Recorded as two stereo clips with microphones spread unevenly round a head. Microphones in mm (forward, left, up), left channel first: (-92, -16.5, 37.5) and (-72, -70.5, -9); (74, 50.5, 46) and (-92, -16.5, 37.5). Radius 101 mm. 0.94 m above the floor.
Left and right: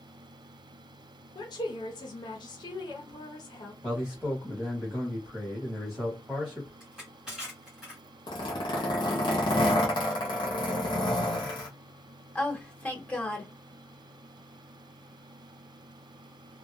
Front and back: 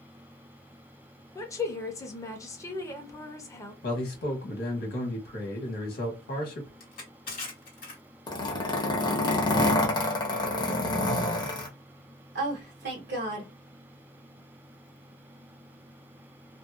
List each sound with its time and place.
1.4 s a woman speaking: 95° left, 0.7 m
3.8 s a man speaking: 5° right, 1.3 m
6.8 s crushing: 10° right, 1.5 m
8.3 s a zipper: 85° left, 0.9 m
12.3 s a woman speaking: 175° right, 1.1 m